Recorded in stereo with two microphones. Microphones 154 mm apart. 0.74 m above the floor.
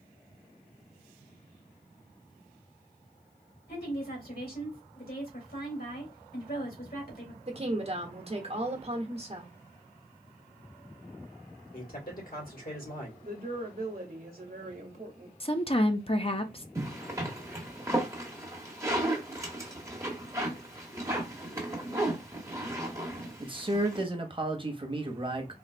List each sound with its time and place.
3.7 s a woman speaking: 80° left, 3 m
7.5 s a woman speaking: 40° right (ahead or behind), 1.2 m
11.7 s a man speaking: 65° left (ahead or behind), 2.5 m
13.2 s a woman speaking: 50° right (ahead or behind), 1.2 m
15.4 s a woman speaking: 35° left (ahead or behind), 0.6 m
16.8 s a zipper: 20° right (ahead or behind), 1.4 m
23.4 s a man speaking: 35° right (ahead or behind), 0.9 m